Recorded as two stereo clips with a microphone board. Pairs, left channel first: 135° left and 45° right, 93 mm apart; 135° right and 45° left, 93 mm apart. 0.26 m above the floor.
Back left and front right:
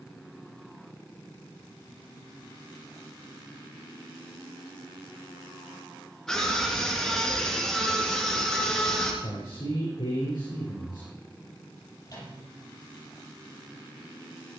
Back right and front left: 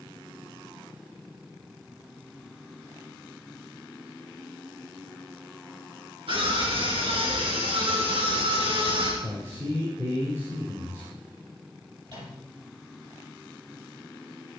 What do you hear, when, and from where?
6.3 s a scream: 50° left, 3 m
9.2 s a man speaking: 105° left, 5.5 m
12.1 s a microwave: 85° left, 6.5 m